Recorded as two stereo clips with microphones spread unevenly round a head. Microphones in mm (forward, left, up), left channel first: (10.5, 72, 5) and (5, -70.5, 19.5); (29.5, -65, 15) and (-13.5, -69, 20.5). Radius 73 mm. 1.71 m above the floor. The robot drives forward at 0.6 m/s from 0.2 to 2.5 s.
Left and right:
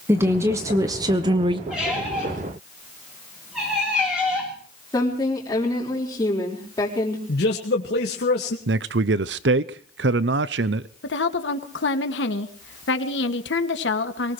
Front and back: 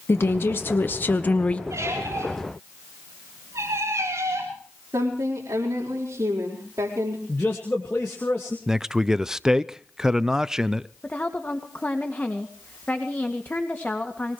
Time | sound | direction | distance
0.1 | a woman speaking | 20° right | 1.4 m
1.7 | a squeak | 175° right | 5.5 m
4.9 | a woman speaking | 155° left | 4.5 m
7.3 | a man speaking | 75° left | 1.9 m
8.7 | a man speaking | 100° right | 0.6 m
11.0 | a woman speaking | 85° left | 2 m